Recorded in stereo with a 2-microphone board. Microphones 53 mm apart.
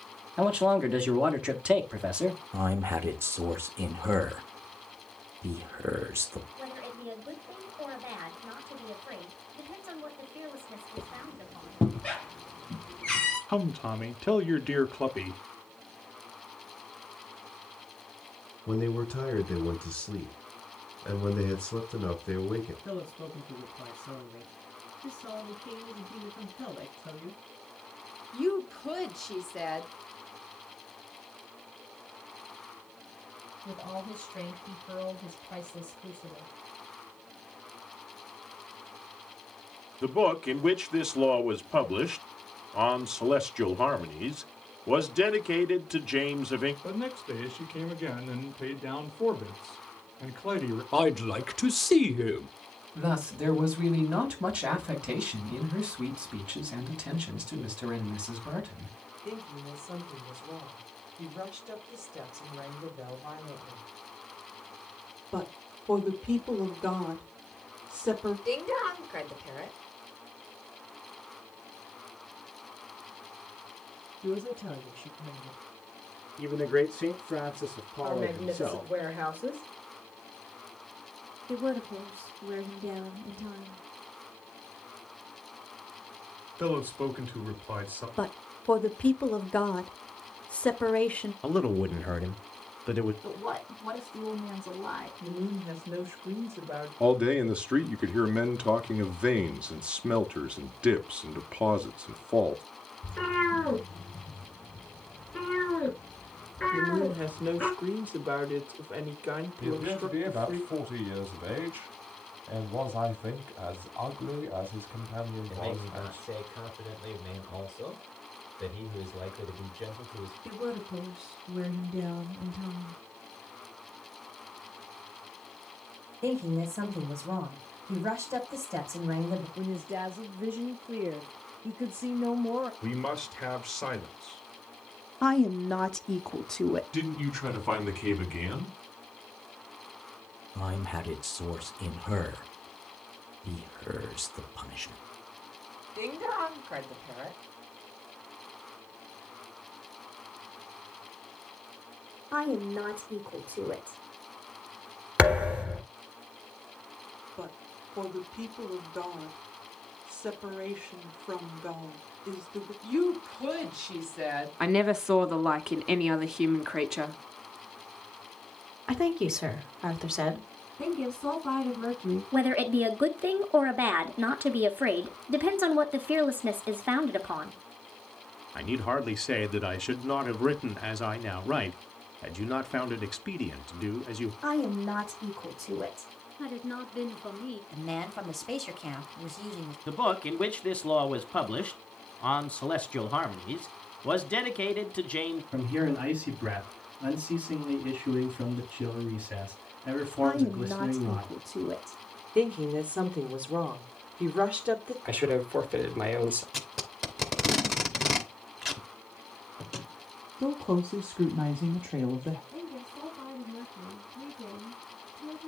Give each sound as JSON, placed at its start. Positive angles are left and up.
{"t": 0.4, "sound": "a man speaking", "side_deg": -20, "distance_m": 1.2}
{"t": 2.5, "sound": "a man speaking", "side_deg": -55, "distance_m": 1.1}
{"t": 6.6, "sound": "a woman speaking", "side_deg": -40, "distance_m": 3.0}
{"t": 11.0, "sound": "a squeak", "side_deg": 20, "distance_m": 4.5}
{"t": 13.5, "sound": "a man speaking", "side_deg": 10, "distance_m": 0.7}
{"t": 18.7, "sound": "a man speaking", "side_deg": 20, "distance_m": 3.0}
{"t": 22.8, "sound": "a man speaking", "side_deg": 15, "distance_m": 5.0}
{"t": 28.3, "sound": "a woman speaking", "side_deg": 5, "distance_m": 1.0}
{"t": 33.6, "sound": "a woman speaking", "side_deg": 20, "distance_m": 3.5}
{"t": 40.0, "sound": "a man speaking", "side_deg": -10, "distance_m": 0.9}
{"t": 46.8, "sound": "a man speaking", "side_deg": 5, "distance_m": 1.5}
{"t": 50.9, "sound": "a man speaking", "side_deg": 0, "distance_m": 0.8}
{"t": 53.0, "sound": "a man speaking", "side_deg": -20, "distance_m": 3.0}
{"t": 59.2, "sound": "a woman speaking", "side_deg": -15, "distance_m": 3.0}
{"t": 65.3, "sound": "a woman speaking", "side_deg": -20, "distance_m": 1.7}
{"t": 68.5, "sound": "a woman speaking", "side_deg": 0, "distance_m": 2.0}
{"t": 74.2, "sound": "a woman speaking", "side_deg": 15, "distance_m": 5.0}
{"t": 76.4, "sound": "a man speaking", "side_deg": 15, "distance_m": 6.0}
{"t": 78.0, "sound": "a woman speaking", "side_deg": -35, "distance_m": 1.7}
{"t": 81.5, "sound": "a woman speaking", "side_deg": -45, "distance_m": 1.8}
{"t": 86.6, "sound": "a man speaking", "side_deg": -35, "distance_m": 1.6}
{"t": 88.2, "sound": "a woman speaking", "side_deg": 25, "distance_m": 0.7}
{"t": 91.4, "sound": "a man speaking", "side_deg": 15, "distance_m": 0.6}
{"t": 93.2, "sound": "a woman speaking", "side_deg": 5, "distance_m": 6.5}
{"t": 95.2, "sound": "a woman speaking", "side_deg": -65, "distance_m": 2.0}
{"t": 97.0, "sound": "a man speaking", "side_deg": -20, "distance_m": 0.8}
{"t": 103.0, "sound": "a cat meowing", "side_deg": 20, "distance_m": 4.0}
{"t": 106.7, "sound": "a woman speaking", "side_deg": -35, "distance_m": 1.8}
{"t": 109.6, "sound": "a man speaking", "side_deg": -40, "distance_m": 2.0}
{"t": 115.5, "sound": "a man speaking", "side_deg": -5, "distance_m": 6.0}
{"t": 120.5, "sound": "a woman speaking", "side_deg": -10, "distance_m": 6.0}
{"t": 126.2, "sound": "a woman speaking", "side_deg": -65, "distance_m": 3.0}
{"t": 129.6, "sound": "a woman speaking", "side_deg": -45, "distance_m": 0.8}
{"t": 132.8, "sound": "a man speaking", "side_deg": 5, "distance_m": 1.7}
{"t": 135.2, "sound": "a woman speaking", "side_deg": 10, "distance_m": 0.6}
{"t": 136.9, "sound": "a man speaking", "side_deg": -5, "distance_m": 4.0}
{"t": 140.6, "sound": "a man speaking", "side_deg": 5, "distance_m": 1.1}
{"t": 145.9, "sound": "a woman speaking", "side_deg": -55, "distance_m": 2.0}
{"t": 152.3, "sound": "a woman speaking", "side_deg": -35, "distance_m": 2.0}
{"t": 155.2, "sound": "a thud", "side_deg": -20, "distance_m": 1.5}
{"t": 157.4, "sound": "a woman speaking", "side_deg": -20, "distance_m": 1.7}
{"t": 162.8, "sound": "a woman speaking", "side_deg": -10, "distance_m": 3.5}
{"t": 164.6, "sound": "a woman speaking", "side_deg": -10, "distance_m": 0.7}
{"t": 168.9, "sound": "a woman speaking", "side_deg": -15, "distance_m": 1.5}
{"t": 170.8, "sound": "a woman speaking", "side_deg": 15, "distance_m": 4.5}
{"t": 172.3, "sound": "a woman speaking", "side_deg": -40, "distance_m": 1.1}
{"t": 178.6, "sound": "a man speaking", "side_deg": 10, "distance_m": 0.7}
{"t": 184.4, "sound": "a woman speaking", "side_deg": -5, "distance_m": 3.5}
{"t": 186.4, "sound": "a woman speaking", "side_deg": 15, "distance_m": 1.3}
{"t": 187.7, "sound": "a woman speaking", "side_deg": 0, "distance_m": 1.3}
{"t": 189.9, "sound": "a man speaking", "side_deg": 25, "distance_m": 1.0}
{"t": 195.5, "sound": "a man speaking", "side_deg": -30, "distance_m": 3.5}
{"t": 200.2, "sound": "a woman speaking", "side_deg": 0, "distance_m": 0.8}
{"t": 202.3, "sound": "a woman speaking", "side_deg": -25, "distance_m": 1.4}
{"t": 205.1, "sound": "a man speaking", "side_deg": -30, "distance_m": 1.6}
{"t": 206.5, "sound": "tape being pulled", "side_deg": 0, "distance_m": 1.1}
{"t": 210.4, "sound": "a woman speaking", "side_deg": -30, "distance_m": 1.1}
{"t": 212.5, "sound": "a woman speaking", "side_deg": 10, "distance_m": 6.0}